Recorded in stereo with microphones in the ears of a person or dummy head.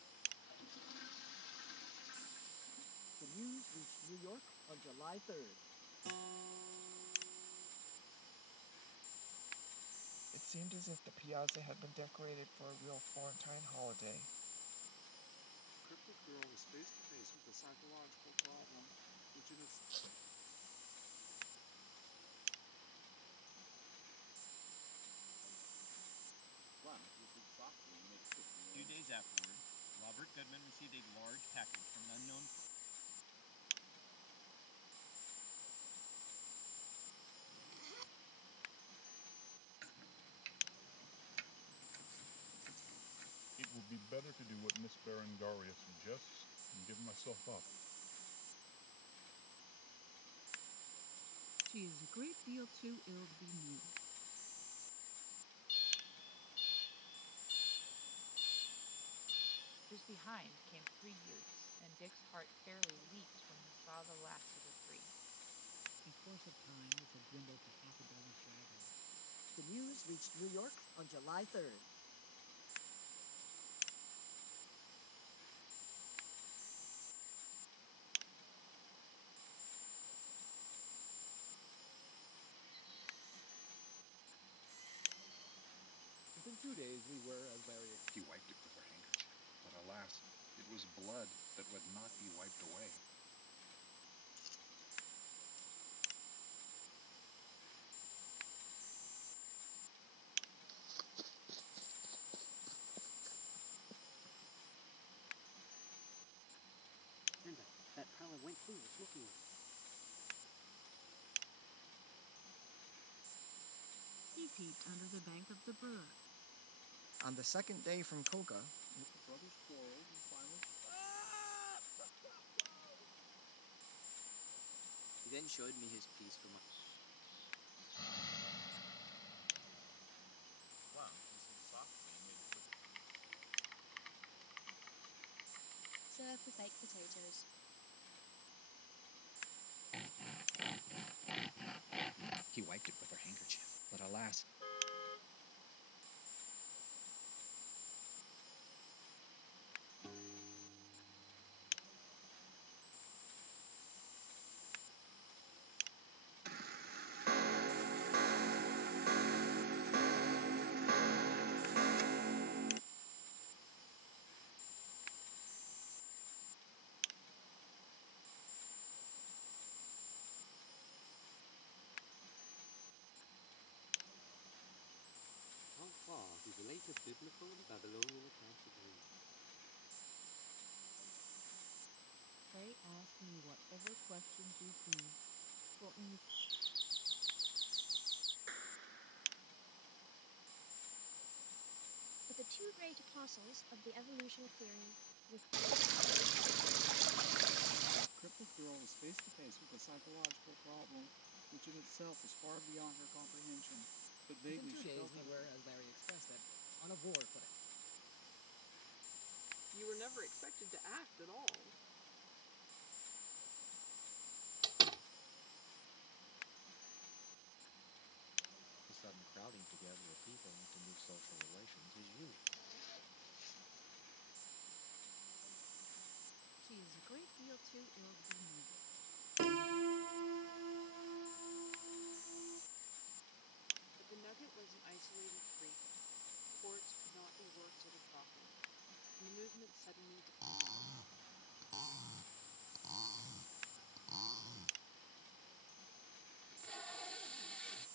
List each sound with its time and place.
0.4 s a toilet flushing: 65° left (ahead or behind)
3.2 s a man speaking: 15° left (ahead or behind)
6.0 s a guitar: 75° right (ahead or behind)
10.3 s a woman speaking: 35° right (ahead or behind)
15.8 s a woman speaking: 60° left (ahead or behind)
19.9 s tape being pulled: 80° right
26.8 s a man speaking: 40° right (ahead or behind)
28.7 s a man speaking: 45° left (ahead or behind)
37.4 s a zipper: 60° right (ahead or behind)
39.8 s chopping: 65° right (ahead or behind)
43.6 s a man speaking: 45° left (ahead or behind)
51.7 s a woman speaking: 50° right (ahead or behind)
55.7 s an alarm: 45° left (ahead or behind)
59.9 s a woman speaking: 10° left (ahead or behind)
66.0 s a man speaking: 50° right (ahead or behind)
69.6 s a man speaking: 70° left (ahead or behind)
82.6 s a baby crying: 30° right (ahead or behind)
86.4 s a man speaking: 15° right (ahead or behind)
88.1 s a man speaking: 5° right (ahead or behind)
94.4 s a dropped coin: 55° left (ahead or behind)
100.7 s running footsteps: 50° right (ahead or behind); by 104.5 s 10° right (ahead or behind)
107.4 s a man speaking: centre (ahead or behind)
114.4 s a woman speaking: 75° right (ahead or behind)
117.2 s a man speaking: 75° right (ahead or behind)
119.1 s a man speaking: 50° left (ahead or behind)
120.8 s crying: 45° left (ahead or behind)
125.2 s a man speaking: 80° left
126.7 s an explosion: 20° left (ahead or behind)
130.9 s a man speaking: 85° left
132.7 s typing on a keyboard: 5° left (ahead or behind)
136.1 s a woman speaking: 60° left (ahead or behind)
139.9 s sawing: 5° left (ahead or behind)
142.5 s a man speaking: 45° left (ahead or behind)
144.6 s a car horn: 30° left (ahead or behind)
150.0 s a piano: centre (ahead or behind)
156.4 s a chime: 50° right (ahead or behind)
175.8 s a man speaking: 40° left (ahead or behind)
182.5 s a woman speaking: 25° right (ahead or behind)
186.3 s a doorbell: 20° right (ahead or behind)
188.5 s a clap: 55° right (ahead or behind)
192.3 s a woman speaking: 50° right (ahead or behind)
195.5 s dripping: 65° right (ahead or behind)
198.2 s a woman speaking: 45° right (ahead or behind)
204.5 s a man speaking: 80° left
209.7 s a woman speaking: 10° right (ahead or behind)
214.6 s a door slam: 25° right (ahead or behind)
218.9 s a man speaking: 30° left (ahead or behind)
222.5 s a zipper: 45° left (ahead or behind)
226.6 s a woman speaking: 70° left (ahead or behind)
229.4 s a piano: 65° right (ahead or behind)
234.0 s a woman speaking: 45° left (ahead or behind)
240.4 s cutlery clinking: 15° right (ahead or behind)
246.4 s tape being pulled: 5° left (ahead or behind)